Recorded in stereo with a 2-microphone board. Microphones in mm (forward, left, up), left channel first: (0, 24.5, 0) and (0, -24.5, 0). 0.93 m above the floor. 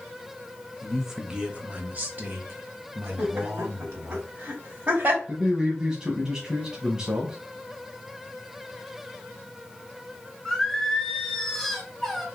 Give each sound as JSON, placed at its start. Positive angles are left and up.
{"t": 0.8, "sound": "a man speaking", "side_deg": 0, "distance_m": 0.9}
{"t": 3.2, "sound": "laughter", "side_deg": -55, "distance_m": 1.4}
{"t": 5.3, "sound": "a man speaking", "side_deg": -20, "distance_m": 1.0}
{"t": 10.4, "sound": "singing", "side_deg": 5, "distance_m": 0.8}